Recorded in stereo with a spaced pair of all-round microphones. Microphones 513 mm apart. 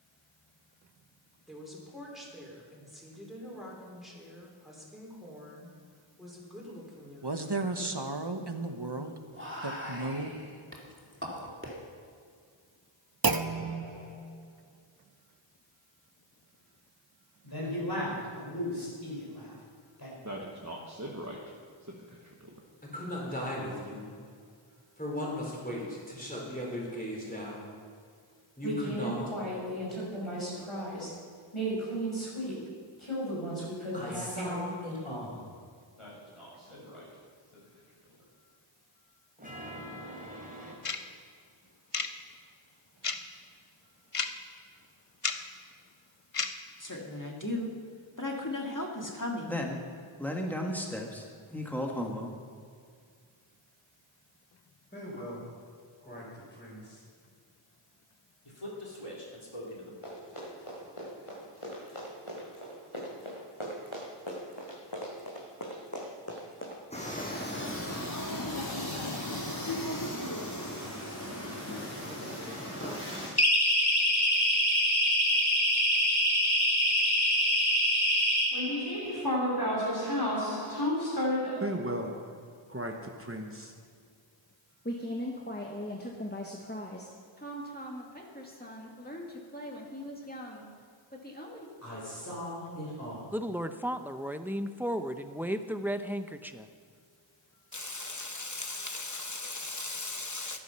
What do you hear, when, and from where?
1.5 s a woman speaking: centre (ahead or behind), 3.5 m
7.2 s a woman speaking: 50° right (ahead or behind), 1.1 m
9.3 s whispering: 20° right (ahead or behind), 3 m
13.2 s a clunk: 45° right (ahead or behind), 0.7 m
17.4 s a man speaking: 45° left (ahead or behind), 5 m
20.2 s a man speaking: 35° right (ahead or behind), 1.2 m
22.8 s a man speaking: 15° left (ahead or behind), 4 m
28.6 s a woman speaking: 70° left (ahead or behind), 6 m
33.9 s a man speaking: 15° left (ahead or behind), 5.5 m
36.0 s a man speaking: 85° left, 6.5 m
39.4 s a chime: 15° right (ahead or behind), 2.5 m
40.9 s ticking: 85° left, 0.8 m
46.8 s a woman speaking: 35° left (ahead or behind), 1.9 m
49.5 s a man speaking: 5° left (ahead or behind), 1.4 m
54.9 s a man speaking: 20° left (ahead or behind), 5.5 m
58.5 s a man speaking: 75° left (ahead or behind), 2.5 m
60.0 s running footsteps: 80° left, 6.5 m; by 66.8 s 20° left (ahead or behind), 3 m
66.9 s footsteps: 10° left (ahead or behind), 2.5 m; by 73.3 s 25° left (ahead or behind), 6 m
73.4 s a siren: 45° left (ahead or behind), 2.5 m; by 78.4 s 65° left (ahead or behind), 6 m
78.5 s a woman speaking: 50° left (ahead or behind), 3.5 m
81.6 s a man speaking: 25° right (ahead or behind), 1.0 m
84.8 s a woman speaking: 20° left (ahead or behind), 1.1 m
87.4 s a woman speaking: 20° left (ahead or behind), 2 m
91.8 s a man speaking: 30° left (ahead or behind), 5.5 m
93.3 s a woman speaking: 5° right (ahead or behind), 0.6 m
97.7 s frying: 35° left (ahead or behind), 0.8 m